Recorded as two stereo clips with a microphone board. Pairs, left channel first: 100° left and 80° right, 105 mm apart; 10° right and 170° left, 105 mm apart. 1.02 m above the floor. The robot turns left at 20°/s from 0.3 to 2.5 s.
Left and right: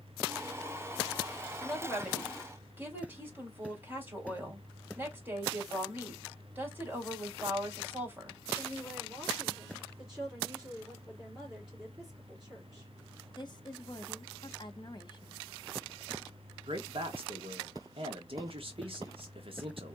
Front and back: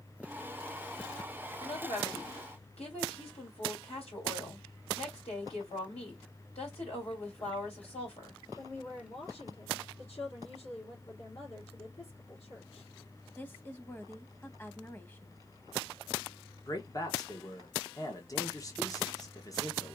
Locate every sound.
1.6 s a woman speaking: 10° left, 3.5 m; by 8.4 s 10° right, 3.5 m
8.6 s a woman speaking: straight ahead, 2.5 m
13.4 s a woman speaking: 55° left, 1.1 m
16.7 s a man speaking: 65° right, 1.5 m